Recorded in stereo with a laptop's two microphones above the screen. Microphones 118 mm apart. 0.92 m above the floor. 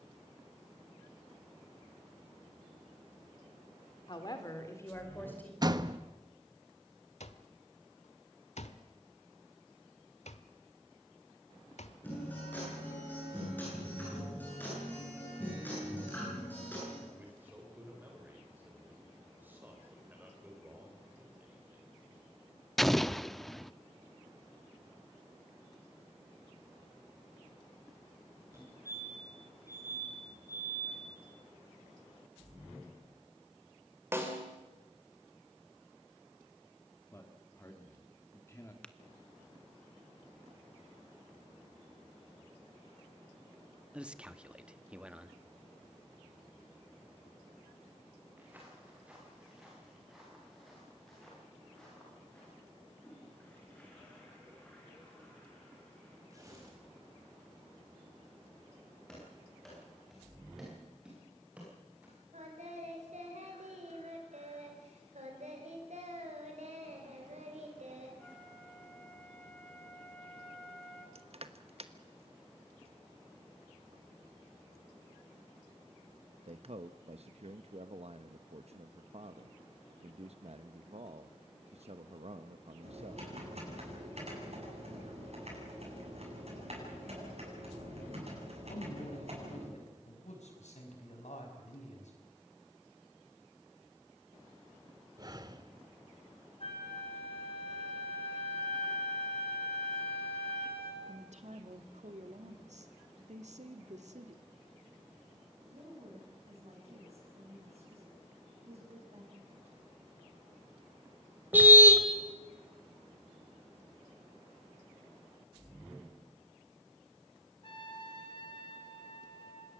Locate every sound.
4.1 s a woman speaking: 40° left (ahead or behind), 2 m; by 5.5 s 15° left (ahead or behind), 4 m
5.6 s a door slam: 35° right (ahead or behind), 0.8 m
7.2 s an alarm clock: 70° left (ahead or behind), 1.2 m
12.0 s a guitar: 15° left (ahead or behind), 9.5 m
17.1 s a man speaking: 15° right (ahead or behind), 4.5 m
22.8 s an explosion: 5° left (ahead or behind), 0.6 m
28.5 s a fire alarm: 25° right (ahead or behind), 9 m
34.1 s a snare drum: 20° right (ahead or behind), 2.5 m
37.1 s a man speaking: 25° left (ahead or behind), 2.5 m
38.8 s tapping: 10° left (ahead or behind), 1.3 m
43.9 s a man speaking: 10° right (ahead or behind), 1.6 m
48.4 s footsteps: 20° right (ahead or behind), 5.5 m; by 52.5 s 10° left (ahead or behind), 9 m
53.0 s a toilet flushing: 10° left (ahead or behind), 6.5 m
56.3 s tearing paper: 30° right (ahead or behind), 5 m
59.1 s running footsteps: 5° left (ahead or behind), 9.5 m; by 62.2 s 15° right (ahead or behind), 9.5 m
62.3 s singing: 80° right, 4.5 m
68.2 s a flute: 10° left (ahead or behind), 6.5 m
71.2 s crushing: 60° right (ahead or behind), 1.2 m
76.5 s a man speaking: 65° right (ahead or behind), 0.8 m
82.8 s typing on a keyboard: 60° right (ahead or behind), 8 m
88.7 s a man speaking: 80° left, 6.5 m
95.2 s breathing: 35° right (ahead or behind), 1.4 m
96.6 s a flute: 60° left (ahead or behind), 7 m
101.1 s a woman speaking: 75° right (ahead or behind), 1.8 m
105.6 s a woman speaking: 65° right (ahead or behind), 7.5 m
111.5 s a car horn: 15° right (ahead or behind), 2.5 m
117.6 s a trumpet: 45° left (ahead or behind), 2.5 m